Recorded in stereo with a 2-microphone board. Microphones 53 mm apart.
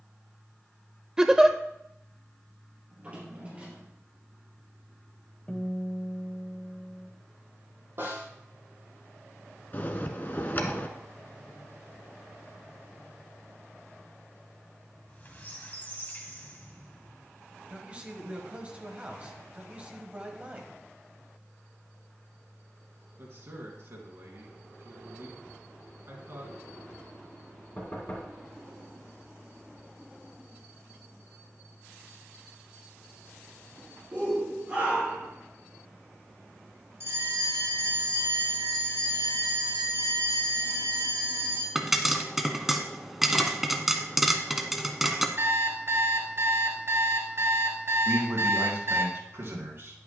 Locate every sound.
1.2 s a giggle: 10° right (ahead or behind), 0.6 m
2.9 s a drawer: 30° right (ahead or behind), 4.5 m
5.5 s a guitar: 20° left (ahead or behind), 1.2 m
8.0 s a snare drum: 50° right (ahead or behind), 4 m
9.7 s a bell: 40° left (ahead or behind), 1.1 m
14.9 s a squeak: 35° left (ahead or behind), 1.4 m
17.7 s a man speaking: 25° right (ahead or behind), 1.6 m
23.2 s a man speaking: 60° right (ahead or behind), 3 m
27.8 s knocking: 30° left (ahead or behind), 2.5 m
34.1 s a shout: 35° right (ahead or behind), 5.5 m
37.0 s a bell: 60° right (ahead or behind), 3 m
41.8 s a pop: 5° right (ahead or behind), 0.9 m
45.4 s an alarm clock: 55° right (ahead or behind), 1.9 m
48.0 s a man speaking: 55° right (ahead or behind), 3.5 m